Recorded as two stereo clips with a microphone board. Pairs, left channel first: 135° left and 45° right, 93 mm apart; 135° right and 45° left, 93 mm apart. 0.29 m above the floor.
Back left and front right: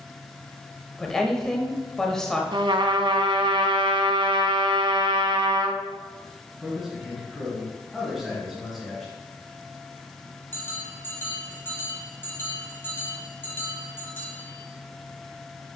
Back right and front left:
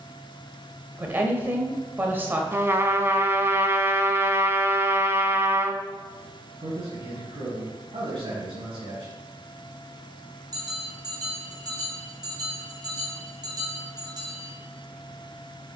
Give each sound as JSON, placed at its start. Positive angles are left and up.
{"t": 1.0, "sound": "a woman speaking", "azimuth_deg": 60, "distance_m": 0.9}
{"t": 2.5, "sound": "a trumpet", "azimuth_deg": -20, "distance_m": 0.6}
{"t": 6.6, "sound": "a man speaking", "azimuth_deg": 40, "distance_m": 1.9}
{"t": 10.5, "sound": "a bell", "azimuth_deg": 75, "distance_m": 1.8}